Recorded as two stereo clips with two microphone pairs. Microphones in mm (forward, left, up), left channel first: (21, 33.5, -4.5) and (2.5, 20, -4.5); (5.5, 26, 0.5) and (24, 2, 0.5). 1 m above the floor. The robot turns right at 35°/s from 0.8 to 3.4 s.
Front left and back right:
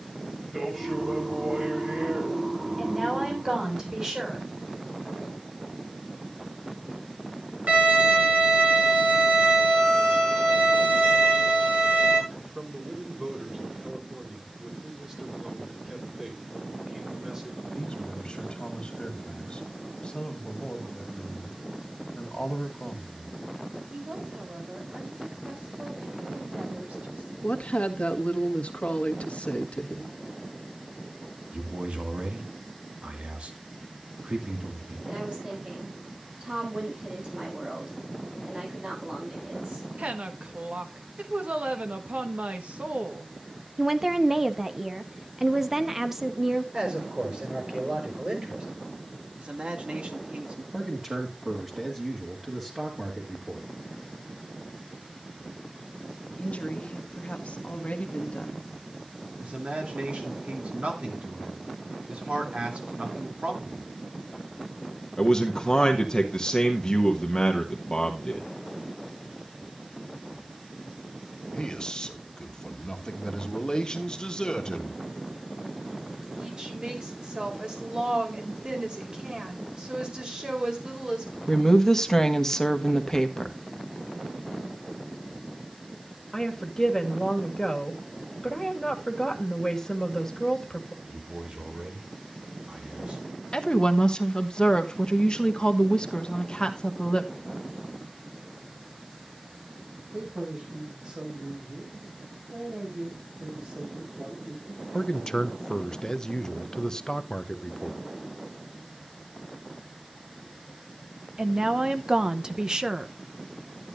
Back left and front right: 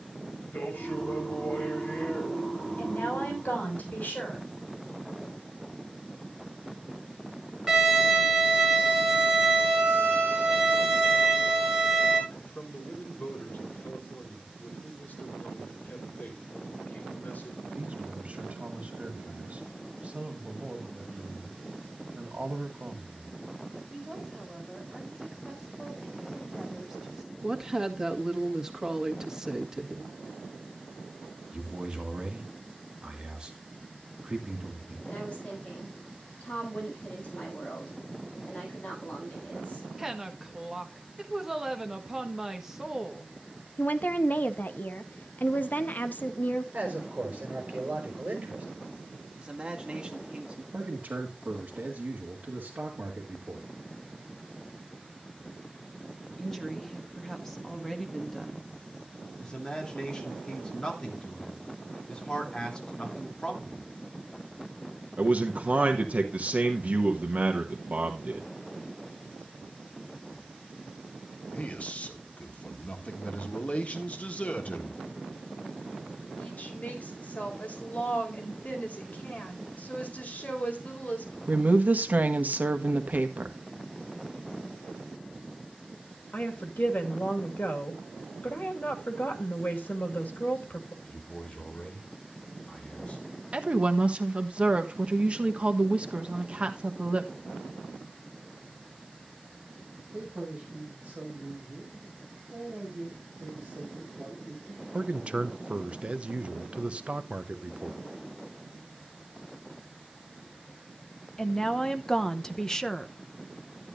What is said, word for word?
Don't you remember why you're here? And now I am gone, to be sure. From the women voters of California who had previously known and kept faith came the message. These were Sir Thomas Fairfax, son of the Lord of Edinburgh, and Oliver Cromwell. He was, however, unsuccessful in his endeavors to... What had that little Miss Crawley to say to him? You boys all ready? I asked, creeping toward me. And I was thinking, Tom wouldn't fit into my world, and I could not belong to his. Ten o'clock. It was eleven upon my soul. He went there in May of that year, and was then absent near... As, of course, an archaeological interest. His imagination heats. Morgan turned first, as usual, to the stock market report. Injury had perhaps already been done. His imagination paints nothing to him. His heart asks nothing from him. I was inclined to take the same view of the matter that Bob did. He is so good for nothing that his relations desert him. Each makes itself as long and thin as it can, so as to show as little as... Remove the string and serve in the paper. I am forgiven long ago, but I have not forgotten the way some of those girls perform. You boys all ready? I asked. Everyone must have observed what are usually called the whiskers on a cat's upper lip. Morgan turned first, as usual, to the stock market report. And now I am gone, to be sure.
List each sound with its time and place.
0.5 s a man speaking: 130° left, 5.5 m; by 2.4 s 175° right, 5.5 m
2.8 s a woman speaking: 135° left, 6.5 m; by 4.5 s 160° left, 6.5 m
7.7 s a violin: 135° right, 6.5 m
12.3 s a man speaking: 155° left, 4 m
17.7 s a man speaking: 5° right, 1.9 m
23.9 s a woman speaking: 140° right, 4 m
27.4 s a woman speaking: 15° left, 1.6 m
31.5 s a man speaking: 115° right, 2 m
35.1 s a woman speaking: 175° left, 9 m
40.0 s a woman speaking: 130° right, 1.4 m
43.8 s a woman speaking: 140° left, 1.1 m
46.7 s a man speaking: 95° right, 5 m
49.4 s a man speaking: 110° right, 1.9 m
50.7 s a man speaking: 75° right, 2.0 m
56.4 s a woman speaking: 45° left, 1.3 m
59.4 s a man speaking: 165° right, 3 m
65.2 s a man speaking: 20° right, 1.1 m
71.5 s a man speaking: 90° left, 1.5 m
76.4 s a woman speaking: 165° left, 4 m
81.5 s a woman speaking: 30° right, 1.3 m
86.3 s a woman speaking: 110° left, 1.9 m
91.0 s a man speaking: straight behind, 3.5 m
93.5 s a woman speaking: 5° right, 1.2 m
100.1 s a man speaking: 115° right, 6 m
104.9 s a man speaking: 15° right, 0.8 m
111.4 s a woman speaking: 175° right, 0.8 m